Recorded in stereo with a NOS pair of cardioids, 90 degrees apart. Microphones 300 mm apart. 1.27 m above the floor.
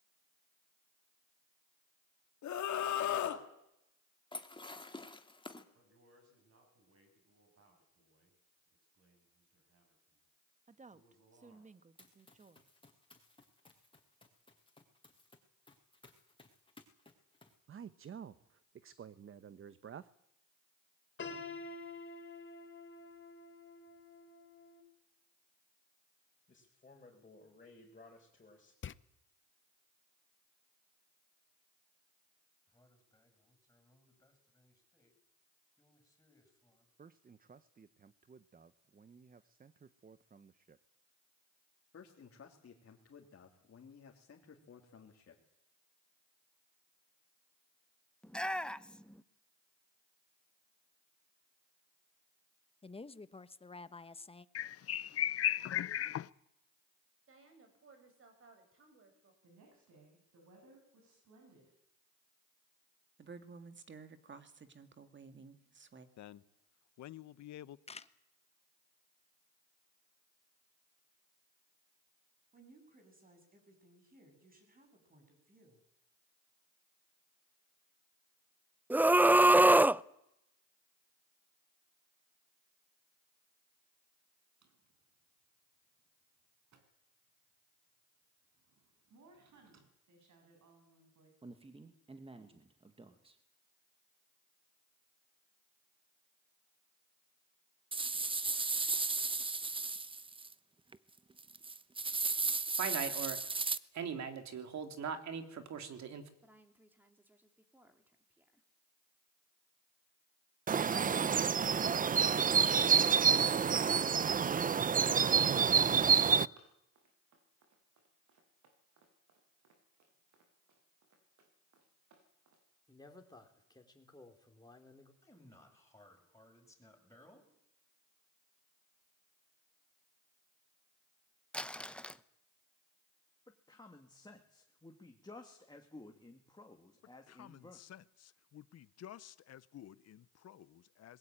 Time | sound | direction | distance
2.4 | a scream | 70° left | 2.5 m
4.3 | dishes clattering | 15° left | 2 m
5.8 | a man speaking | 50° right | 8 m
10.7 | a woman speaking | 25° right | 1.5 m
12.0 | running footsteps | 15° left | 5 m
17.7 | a man speaking | 45° right | 1.0 m
21.2 | a piano | 40° left | 4.5 m
26.5 | a man speaking | 25° left | 5 m
28.8 | a door slam | 40° left | 0.7 m
32.7 | a man speaking | 10° left | 9 m
37.0 | a man speaking | 30° right | 1.1 m
41.9 | a man speaking | 50° left | 3.5 m
48.2 | a shout | 5° left | 1.2 m
52.8 | a woman speaking | 20° left | 1.1 m
54.5 | a bird | 50° left | 0.6 m
57.3 | a woman speaking | 45° right | 8.5 m
59.4 | a woman speaking | 65° right | 8.5 m
63.2 | a woman speaking | 40° right | 2 m
66.2 | a man speaking | 70° left | 0.9 m
67.9 | a camera shutter | 20° left | 1.0 m
72.5 | a woman speaking | 30° right | 8.5 m
78.9 | a scream | 5° right | 0.5 m
84.6 | a drawer | 65° right | 4.5 m
89.1 | a woman speaking | 70° right | 8.5 m
91.4 | a man speaking | 20° right | 2 m
97.9 | a rattle | 15° right | 0.9 m
102.8 | a man speaking | 65° right | 3 m
106.4 | a woman speaking | 5° right | 3.5 m
110.7 | a bird | 30° right | 0.6 m
116.6 | running footsteps | 70° right | 8 m
122.9 | a man speaking | 15° left | 4 m
125.2 | a man speaking | 10° left | 8 m
131.5 | crumpling | 5° left | 0.8 m
133.5 | a man speaking | 15° left | 2.5 m
137.0 | a man speaking | 55° left | 0.7 m